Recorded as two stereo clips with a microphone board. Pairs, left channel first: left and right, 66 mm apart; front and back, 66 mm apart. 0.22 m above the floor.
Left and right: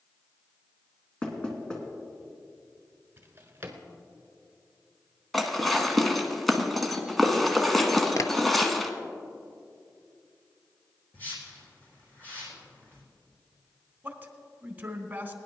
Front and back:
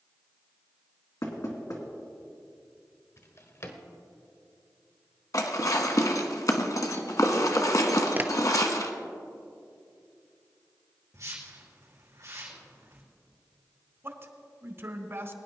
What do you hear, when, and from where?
1.2 s knocking: 20° left, 2 m
3.2 s a drawer: 35° right, 1.3 m
5.3 s dishes clattering: 5° left, 1.2 m
8.2 s tapping: 120° left, 0.6 m
11.1 s a whoosh: 150° left, 5 m
14.0 s a man speaking: 145° right, 1.4 m